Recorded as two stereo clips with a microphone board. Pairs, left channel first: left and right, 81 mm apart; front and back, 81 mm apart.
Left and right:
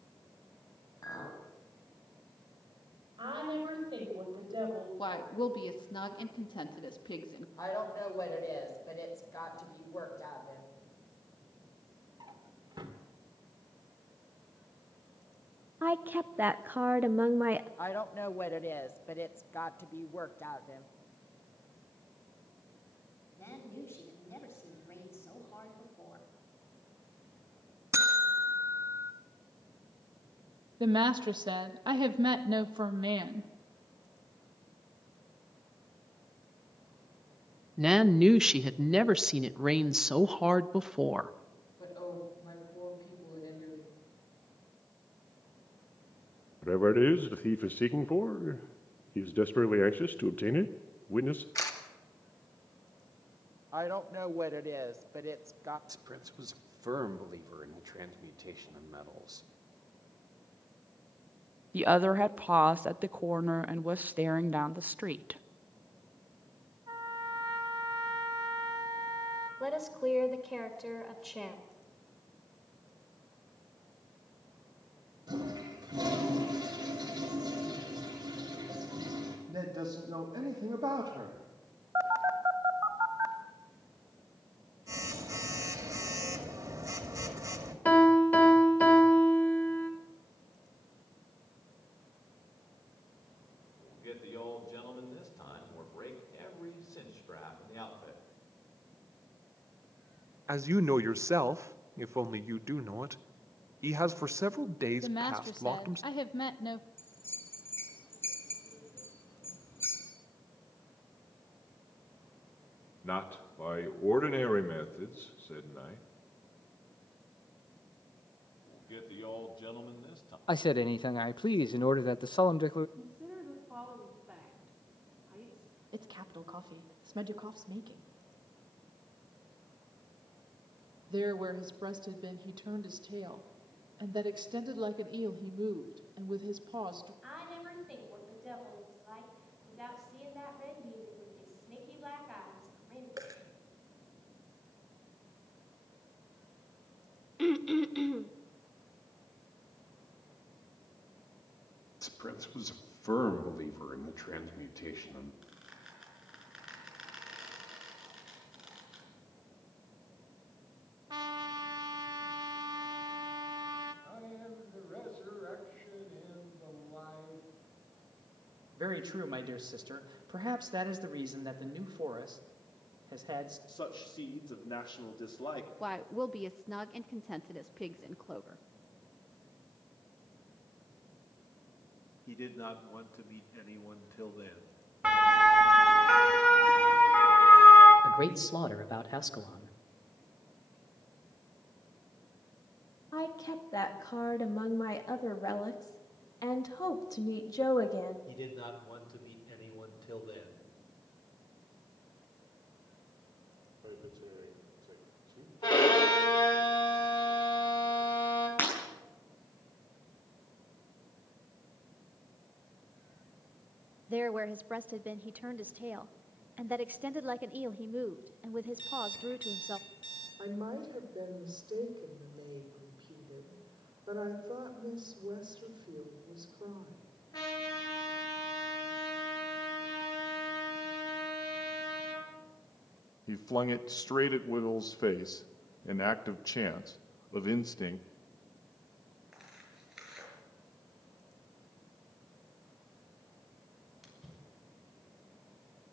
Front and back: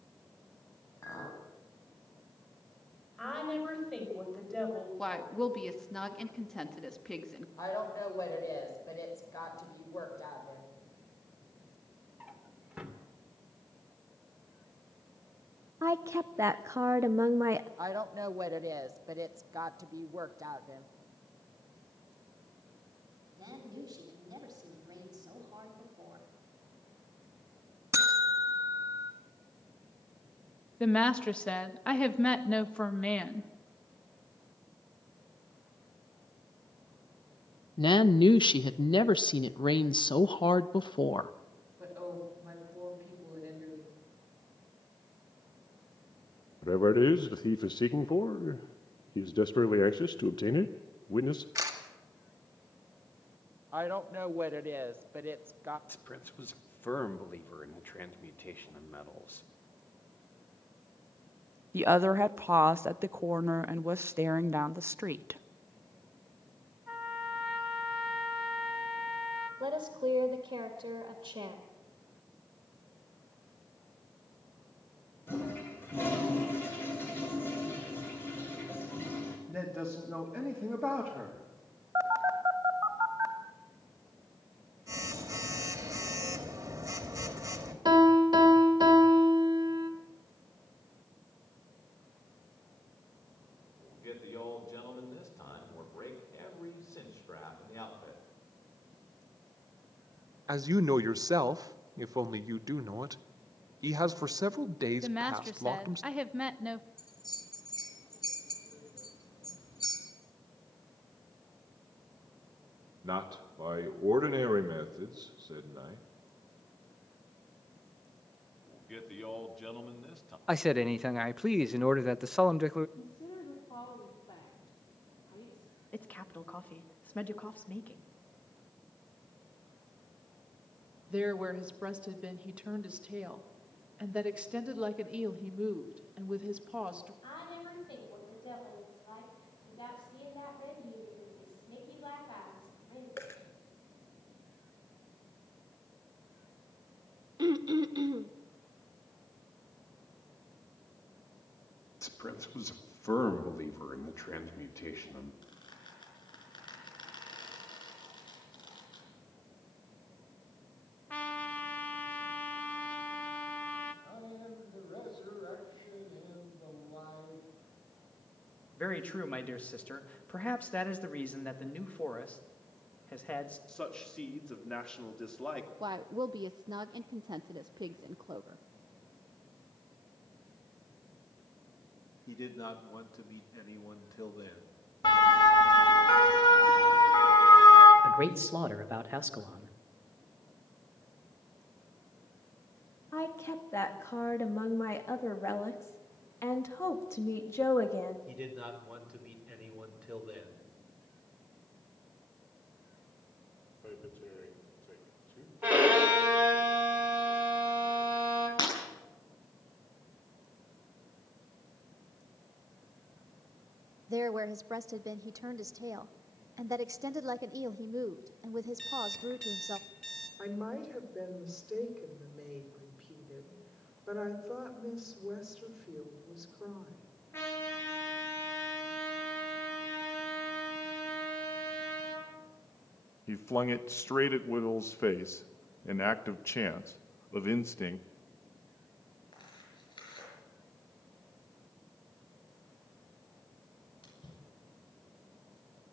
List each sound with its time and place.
1.0 s a clink: 50° left, 6 m
3.2 s a woman speaking: 85° right, 6 m
5.0 s a woman speaking: 85° left, 1.6 m
7.6 s a woman speaking: 45° left, 5.5 m
12.2 s a drawer: 105° right, 2.5 m
15.8 s a woman speaking: 145° right, 0.6 m
17.8 s a woman speaking: 145° left, 0.9 m
23.4 s a woman speaking: 145° left, 3.5 m
27.9 s a buzzer: 135° right, 2 m
30.8 s a woman speaking: 75° right, 1.4 m
37.8 s a woman speaking: 5° right, 0.7 m
41.8 s a woman speaking: 110° left, 8.5 m
46.6 s a man speaking: 25° left, 0.6 m
51.5 s a camera shutter: 135° left, 2.5 m
53.7 s a woman speaking: 125° right, 0.8 m
55.9 s a man speaking: 60° right, 1.2 m
61.7 s a woman speaking: 145° right, 0.5 m
66.9 s a trumpet: 100° right, 2.5 m
69.6 s a woman speaking: straight behind, 2 m
75.3 s a toilet flushing: 60° right, 5.5 m
79.5 s a man speaking: 90° right, 3 m
82.0 s a phone buzzing: 135° right, 2.5 m
87.8 s a piano: 155° left, 3 m
93.8 s a man speaking: 50° left, 4.5 m
100.5 s a man speaking: 140° right, 0.7 m
105.0 s a woman speaking: 105° left, 0.9 m
107.0 s a bell: 30° left, 3 m
113.0 s a man speaking: 150° left, 1.4 m
118.6 s a man speaking: 85° left, 2.5 m
120.5 s a man speaking: 95° left, 0.5 m
123.0 s a woman speaking: 15° right, 3 m
125.9 s a woman speaking: 70° right, 1.6 m
131.1 s a woman speaking: 105° right, 1.5 m
137.2 s a woman speaking: straight ahead, 8.5 m
143.2 s a dropped coin: 55° right, 2.5 m
147.4 s throat clearing: straight behind, 0.9 m
152.0 s a man speaking: 50° left, 1.8 m
155.4 s a squeak: 10° right, 5 m
161.1 s a trumpet: 70° right, 1.8 m
164.0 s a man speaking: 15° left, 6.5 m
168.8 s a man speaking: 70° right, 2 m
173.7 s a man speaking: 80° left, 2.5 m
175.8 s a woman speaking: straight behind, 0.5 m
182.3 s a man speaking: 35° left, 2 m
185.0 s a siren: 15° right, 2.5 m; by 187.9 s 30° left, 3 m
188.0 s a man speaking: 120° left, 1.6 m
193.1 s a woman speaking: 55° left, 2 m
198.3 s a man speaking: 105° left, 4 m
203.8 s tearing paper: 70° right, 3 m
205.6 s a violin: 110° left, 5 m
208.6 s breaking glass: 25° left, 8 m
214.1 s a woman speaking: 155° right, 0.7 m
218.8 s an alarm clock: 85° left, 4 m
220.4 s a woman speaking: 90° right, 4 m
227.3 s a trumpet: 55° left, 9 m
233.3 s a man speaking: 55° left, 0.9 m
239.3 s tearing paper: 5° right, 6.5 m
244.0 s a splash: straight ahead, 5.5 m